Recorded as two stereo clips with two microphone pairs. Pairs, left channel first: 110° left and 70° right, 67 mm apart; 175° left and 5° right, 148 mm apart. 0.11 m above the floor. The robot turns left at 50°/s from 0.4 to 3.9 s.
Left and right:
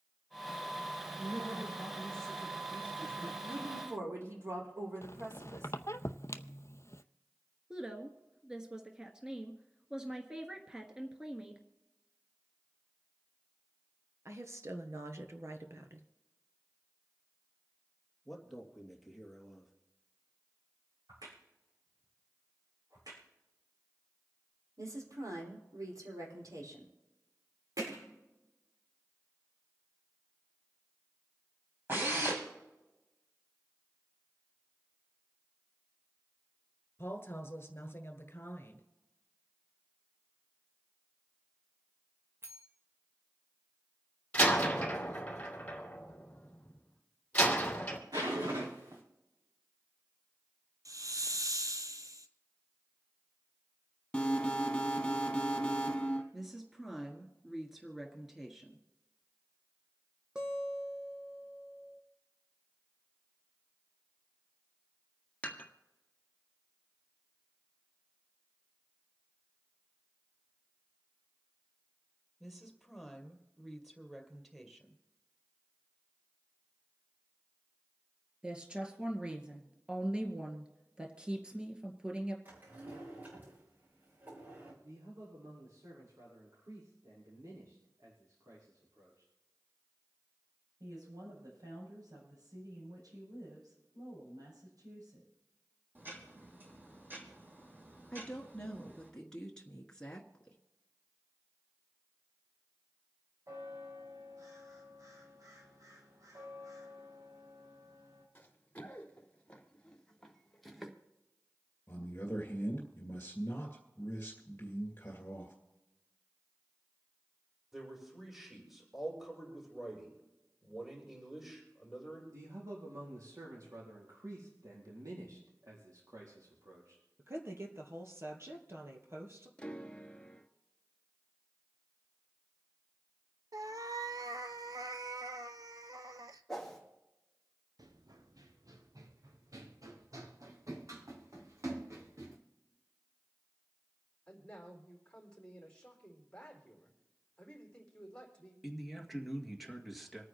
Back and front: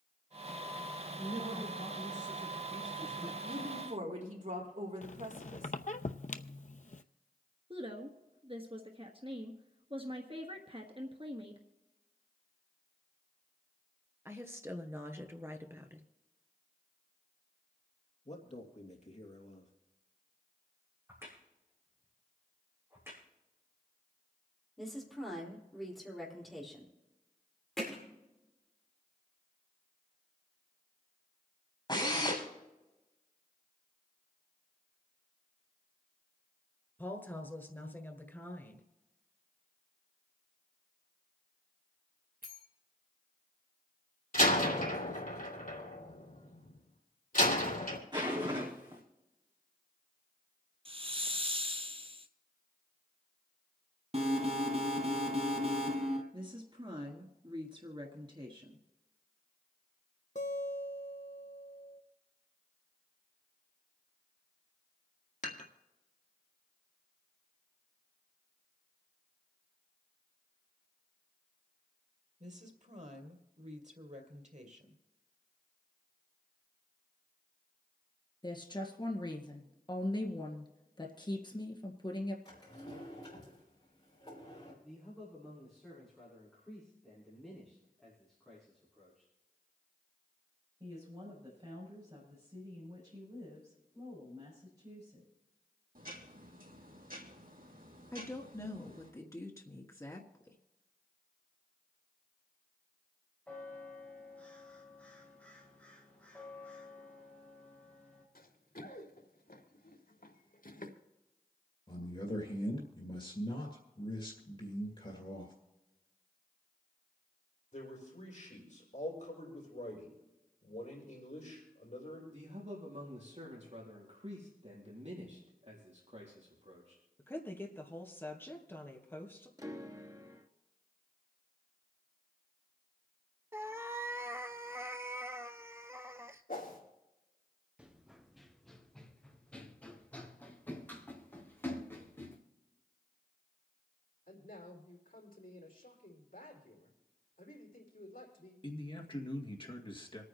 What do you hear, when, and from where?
1.2 s a man speaking: 80° left, 6 m; by 3.3 s 30° right, 6 m
3.4 s a woman speaking: 5° right, 4.5 m; by 5.7 s 30° right, 4.5 m
5.0 s a squeak: 150° left, 0.6 m
7.7 s a woman speaking: 5° left, 1.4 m
14.2 s a woman speaking: 70° right, 1.4 m
18.2 s a man speaking: 160° right, 3 m
21.1 s a crack: 75° right, 7 m
24.8 s a woman speaking: 95° right, 4.5 m
27.8 s hammering: 95° right, 8 m
31.9 s a drill: 125° right, 8.5 m
37.0 s a woman speaking: 110° left, 1.4 m
42.4 s a bell: 20° right, 2 m
44.3 s a door slam: 175° left, 3 m
48.1 s a zipper: 65° right, 3 m
50.9 s a hiss: 50° right, 0.8 m
54.1 s an alarm: 35° left, 1.9 m
56.3 s a woman speaking: 15° left, 1.5 m
60.4 s a guitar: 150° right, 1.7 m
65.4 s dishes clattering: 170° left, 1.8 m
72.4 s a woman speaking: 20° left, 2 m
78.4 s a woman speaking: 140° right, 1.9 m
82.5 s a drawer: 125° right, 6 m
84.8 s a man speaking: 95° right, 7 m
90.8 s a woman speaking: 65° right, 7.5 m
96.0 s ticking: 15° right, 3 m
98.1 s a woman speaking: 160° left, 1.5 m
103.5 s a bell: 100° right, 5.5 m
108.3 s running footsteps: 175° left, 3.5 m; by 111.0 s 155° right, 2 m
111.9 s a man speaking: 155° left, 2 m
117.7 s a man speaking: 155° right, 5 m
122.3 s a man speaking: 40° right, 4 m
127.2 s a woman speaking: 110° right, 2.5 m
129.6 s a piano: 50° left, 1.0 m
133.5 s a cat meowing: 75° right, 0.5 m
136.5 s a whoosh: 165° right, 3.5 m
137.8 s running footsteps: 85° right, 1.3 m; by 142.4 s 110° right, 4.5 m
144.3 s a man speaking: 175° right, 4.5 m
148.6 s a man speaking: 160° right, 2.0 m